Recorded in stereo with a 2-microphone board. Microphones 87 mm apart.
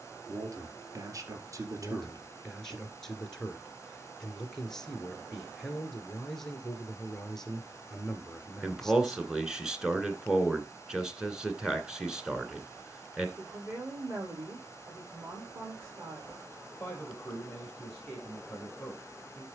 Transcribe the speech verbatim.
Walter dashed up to the turret, dashed up to the turret, and looking seaward beheld rising over the horizon a number of masts. Impulsively she started forward, just as the taxi started. At the prevailing melody of its monophonic style, five of the crew managed to escape in the cutter boat,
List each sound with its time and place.
0.3 s a man speaking: 45° right (ahead or behind), 2.5 m
1.8 s a man speaking: 5° left (ahead or behind), 1.8 m
8.6 s a man speaking: 10° right (ahead or behind), 1.6 m
13.4 s a woman speaking: 40° right (ahead or behind), 7.5 m
16.8 s a man speaking: 10° left (ahead or behind), 3 m